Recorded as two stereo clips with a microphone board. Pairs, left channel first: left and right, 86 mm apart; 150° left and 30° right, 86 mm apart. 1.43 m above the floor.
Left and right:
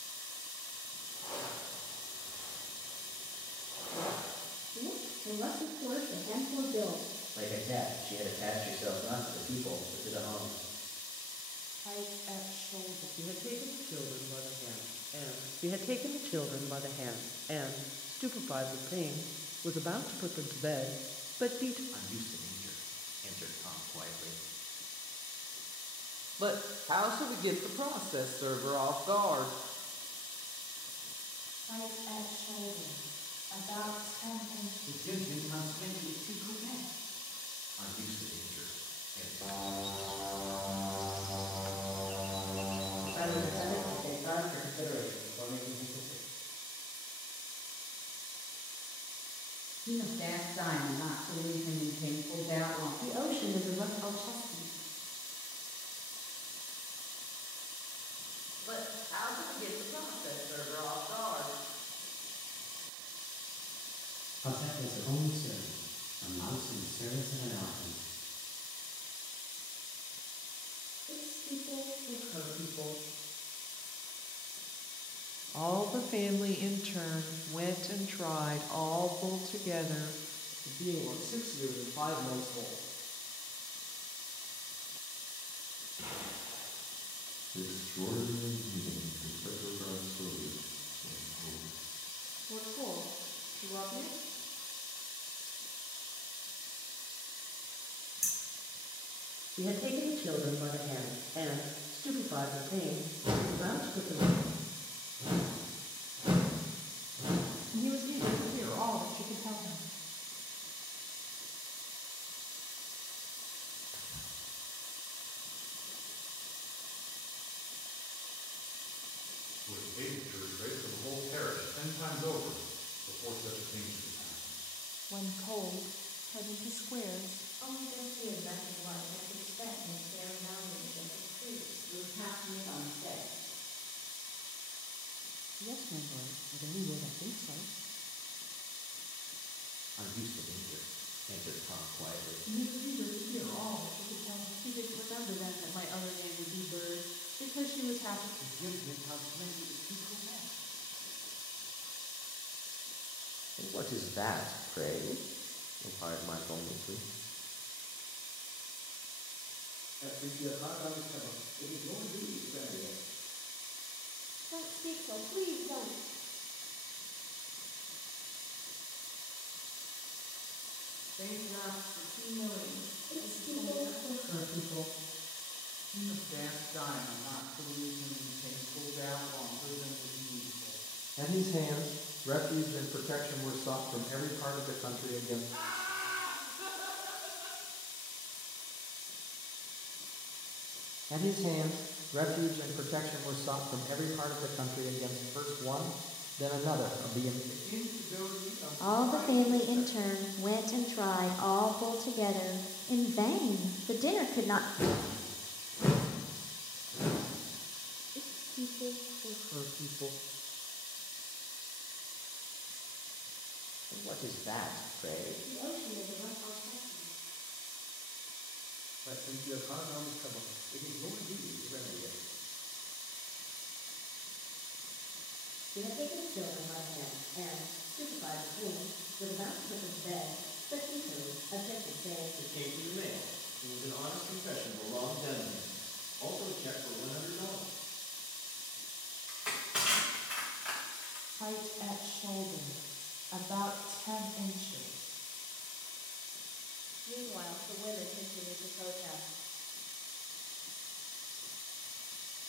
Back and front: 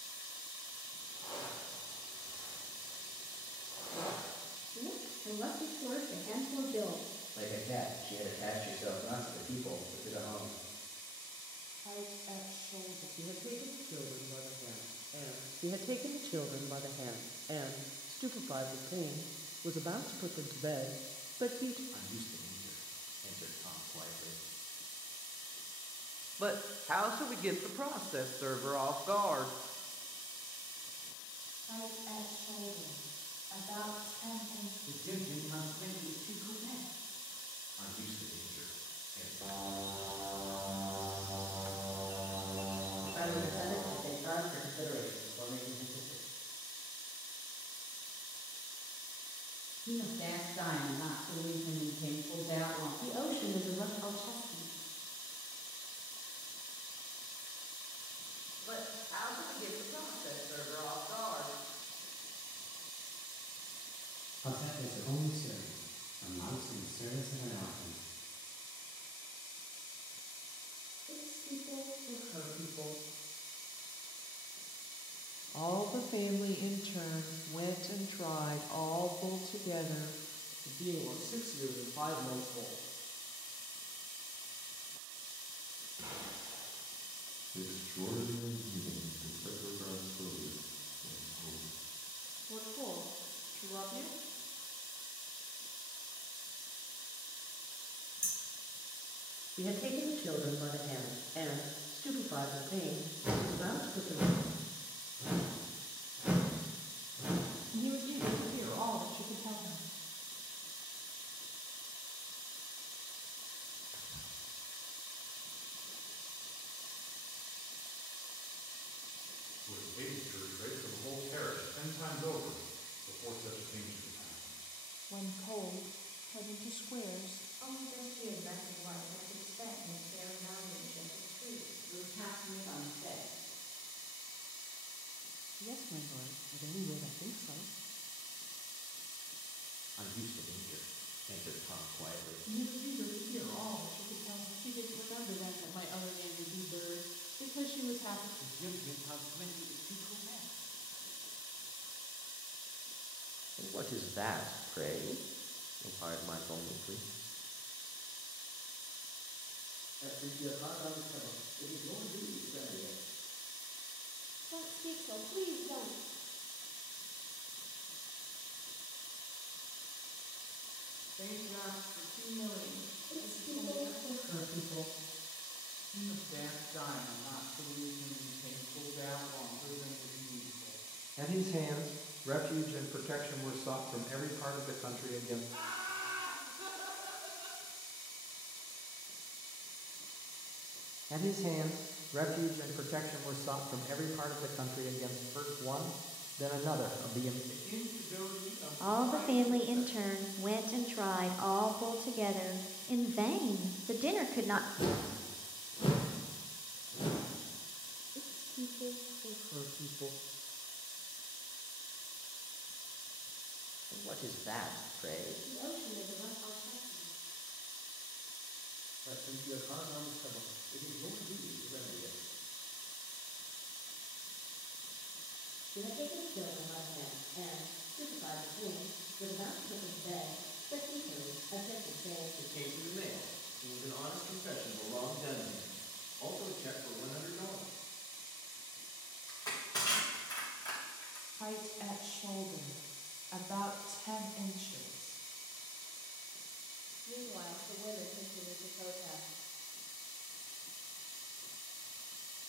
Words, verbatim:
And Russell flourished a handful of bills. Like a cat, she had attached herself not to the people, but to the home. Height at shoulder. She had taken the children by the hand, and she had taken the children by the hand, and, stupefied with pain, was about to put them to bed, but beat. I'm used to danger, answered Tom quietly. But how shall we get the process server off guard? Height at shoulder. About ten inches. The Jim-Jim consequently is too quick. I'm used to danger. I would decided to take time for consideration before making his decision. He must ask Diamond not to leave him in painful doubt while the ocean is a rough Alchesky. But how do we get the process server off guard? Hotep is the only service, amongst the service of an elephant. Fix people will hurt people. All the family in turn went and tried, all pulled together. The being was six years and five months old. The extraordinary meeting in Petrograd, Soviet, and home. What for? To rob you? He had taken the children by the hand, and, stupefied with pain, was about to put them in. He was eager to hear all that she could tell him. With danger great for the whole parish ten times over before such a thing should happen. When cold, cut into squares, only then she had exactly what I could expect in the staring mountain of the trees. We were passing it on the day. Yes, my lord. At any rate, I think so. I'm used to danger, answered Tom quietly. He was eager to hear all that she could tell him. She didn't remember then that my other name would be Bird, because she was happy to give him consequently is too cool. And what is that, pray? Inquired Michael meekly. As if you are not understand, it is your duty to carry it. Don't speak so, please don't. Thank God for two million. It's people for her people. You must ask Diamond not to leave him in painful doubt longer than is needful. At his hands, refuge and protection were sought from every part of the country against. At his hands, refuge and protection were sought from every part of the country against first one, then another of the infidelity. All the family in turn went and tried, all pulled together. In vain, the dinner could not. It's people for her people. And what is that, pray? The ocean is a rough Alchesky. But since you have hard on the trouble, it is your duty to remedy it. She had taken the children by the hand, and, stupefied with pain, was about to put them to bed, but he heard, as if to say, it came through the mail. It was an honest confession of a wrong done him. Also a check for one hundred dollars. Height at shoulder, about ten inches. Meanwhile, the women continued to protest.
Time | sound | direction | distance
1.1 | a zipper | 125° left | 3 m
4.8 | a woman speaking | 115° right | 0.9 m
7.3 | a man speaking | 160° right | 2.5 m
11.8 | a woman speaking | straight ahead | 1.3 m
13.2 | a woman speaking | straight ahead | 0.8 m
15.6 | a woman speaking | 20° right | 0.5 m
21.9 | a man speaking | 15° right | 1.0 m
26.4 | a woman speaking | 105° right | 0.6 m
31.7 | a woman speaking | 45° left | 3 m
34.9 | a man speaking | 25° left | 2 m
37.8 | a man speaking | 140° left | 1.6 m
39.4 | a bird | 5° right | 0.5 m
43.0 | a man speaking | 90° left | 3.5 m
49.9 | a woman speaking | 120° left | 1.6 m
53.0 | a woman speaking | 150° right | 1.3 m
58.6 | a woman speaking | 120° left | 3 m
64.4 | a man speaking | 120° left | 1.3 m
71.1 | a woman speaking | 50° left | 1.9 m
75.5 | a woman speaking | 170° left | 0.5 m
80.7 | a man speaking | 50° left | 1.1 m
86.0 | a gunshot | 70° right | 2 m
87.5 | a man speaking | 35° left | 1.5 m
92.5 | a woman speaking | 70° left | 0.9 m
98.2 | hammering | straight ahead | 1.3 m
99.6 | a woman speaking | 130° right | 1.4 m
103.2 | a whoosh | 105° right | 1.2 m
107.7 | a woman speaking | 45° right | 0.9 m
113.9 | whispering | 70° right | 0.5 m
119.7 | a man speaking | 110° left | 3 m
125.1 | a woman speaking | 145° left | 0.6 m
127.6 | a woman speaking | 45° left | 3 m
131.9 | a woman speaking | 80° left | 3.5 m
135.6 | a woman speaking | 85° right | 0.5 m
140.0 | a man speaking | 85° right | 0.6 m
142.5 | a woman speaking | 95° left | 1.6 m
144.6 | a woman speaking | 135° left | 0.9 m
148.4 | a man speaking | 90° right | 1.1 m
153.6 | a man speaking | 45° left | 0.6 m
160.0 | a man speaking | 120° left | 3.5 m
164.5 | a woman speaking | 55° right | 1.1 m
171.2 | a woman speaking | 100° left | 1.0 m
173.1 | a woman speaking | 100° left | 2 m
175.9 | a woman speaking | 125° left | 1.8 m
181.2 | a man speaking | 50° left | 1.1 m
185.5 | laughter | 50° right | 1.6 m
191.1 | a man speaking | 80° right | 0.8 m
197.5 | a man speaking | 70° left | 3 m
198.8 | a woman speaking | 40° left | 0.6 m
204.8 | a whoosh | 150° left | 1.1 m
208.2 | a woman speaking | 5° right | 0.5 m
213.9 | a man speaking | 75° left | 0.7 m
215.5 | a woman speaking | 75° left | 3 m
219.1 | a man speaking | 35° right | 1.4 m
225.8 | a woman speaking | 175° left | 1.6 m
232.4 | a man speaking | 85° left | 2.0 m
239.3 | crushing | 170° right | 1.8 m
241.4 | a woman speaking | 120° right | 1.4 m
247.1 | a woman speaking | 5° left | 1.2 m